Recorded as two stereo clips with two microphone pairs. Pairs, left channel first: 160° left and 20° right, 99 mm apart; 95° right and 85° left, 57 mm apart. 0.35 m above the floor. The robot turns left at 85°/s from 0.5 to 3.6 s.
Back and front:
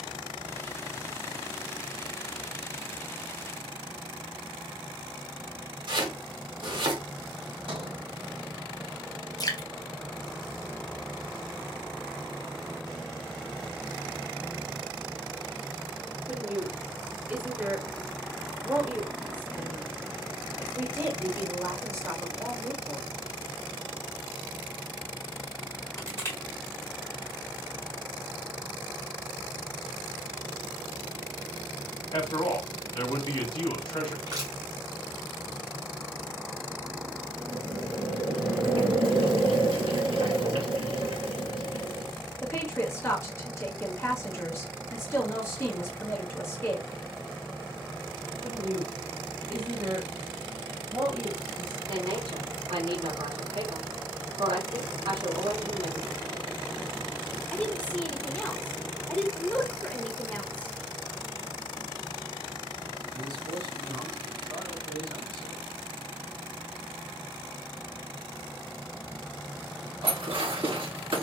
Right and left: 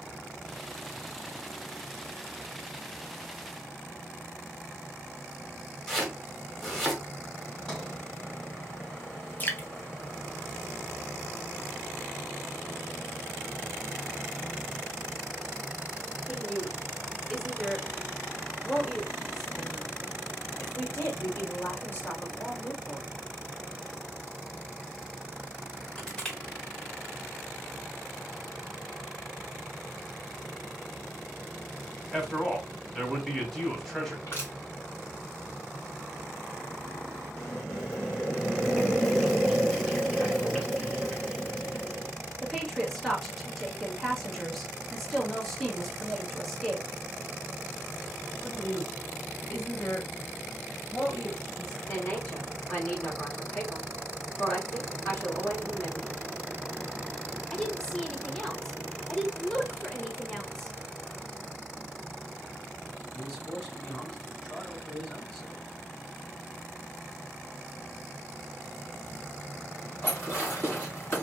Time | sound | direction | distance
5.9 | chopping | 10° right | 1.2 m
7.7 | a sliding door | 20° right | 2 m
9.4 | dripping | 150° right | 0.6 m
16.3 | a woman speaking | 5° right | 0.9 m
20.6 | a woman speaking | 70° right | 1.8 m
26.0 | crushing | 160° right | 1.5 m
32.1 | a man speaking | 175° left | 1.5 m
34.3 | crushing | 60° right | 2.5 m
37.5 | boiling | 15° right | 2 m
42.4 | a woman speaking | straight behind | 1.4 m
48.4 | a woman speaking | 45° right | 1.9 m
51.9 | a woman speaking | 45° right | 2.5 m
57.5 | a woman speaking | 165° right | 0.8 m
63.1 | a man speaking | 15° right | 2.0 m
70.0 | dishes clattering | 45° right | 2.5 m